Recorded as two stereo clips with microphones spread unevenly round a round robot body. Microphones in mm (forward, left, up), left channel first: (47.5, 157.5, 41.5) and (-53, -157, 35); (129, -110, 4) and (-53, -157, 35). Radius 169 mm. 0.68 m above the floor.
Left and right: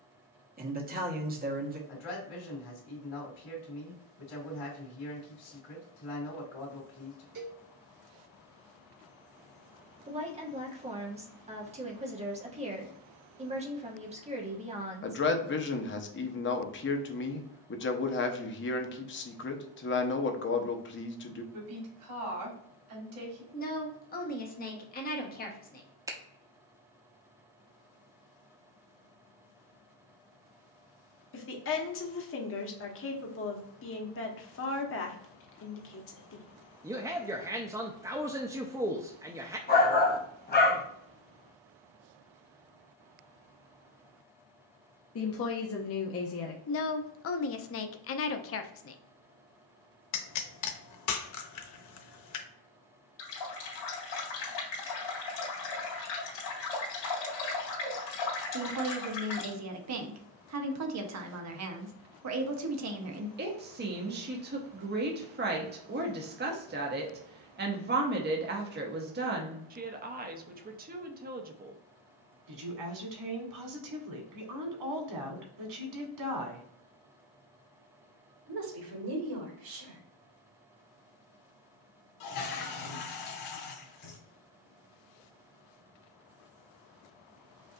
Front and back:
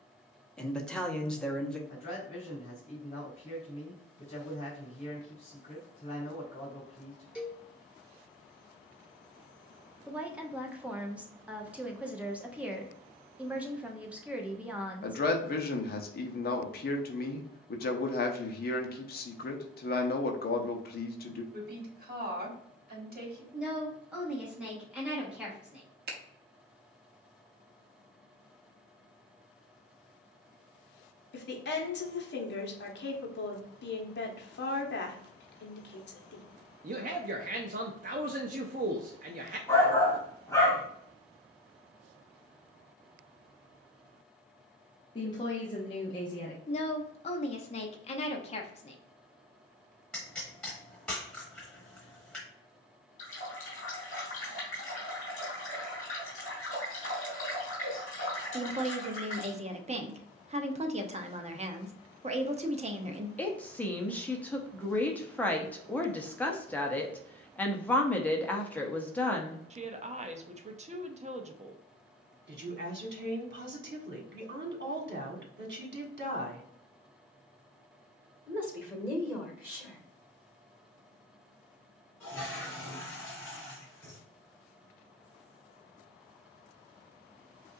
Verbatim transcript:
In battalions, they're in... A dread vision has even now appeared to me, which I would have you hear and keep secret, till I know what God will please to... The white and black forms of two inquisitors appeared, emerging from the obscurity beyond. A dread vision has even now appeared to me, which I would have you hear and keep secret, till I know what God will please to do. Repeat car and take... No, only a snake, and I don't care for snakes. If the ends of the fingers are capable of being bent far back, it indicates a thief. You have your hands on thousands, you fools, and you have... The employees of New Asiatic. No, only a snake, and I don't care for snakes. The employees of New Asiatic Bank, having plenty of time on their hands, were able to retain their... In it seems she took great fright or disgust at it, and vomited after it was done. She had eyes which were too intelligible. Did you ascertain positively, beyond all doubt, that she did die? It must be from New York, sure.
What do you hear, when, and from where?
0.6 s a man speaking: 60° right, 1.2 m
1.9 s a man speaking: 80° left, 2.5 m
7.3 s a cowbell: 75° right, 1.9 m
10.1 s a woman speaking: 70° right, 0.8 m
15.0 s a man speaking: 20° left, 0.8 m
21.5 s a woman speaking: 125° right, 2 m
23.5 s a woman speaking: 95° left, 1.1 m
26.1 s a finger snap: 175° left, 0.8 m
31.3 s a woman speaking: 20° left, 1.1 m
36.8 s a man speaking: straight behind, 0.5 m
39.7 s a shout: 50° left, 0.9 m
45.1 s a woman speaking: 55° left, 0.7 m
46.7 s a woman speaking: 40° left, 0.6 m
50.1 s a pop: 110° left, 0.6 m
53.2 s a running tap: 80° left, 1.9 m
58.5 s a woman speaking: 110° right, 0.9 m
63.4 s a woman speaking: 60° right, 0.9 m
69.7 s a woman speaking: 135° right, 0.7 m
72.5 s a woman speaking: 135° right, 1.8 m
78.5 s a woman speaking: 80° right, 2 m
82.2 s a toilet flushing: 105° left, 1.4 m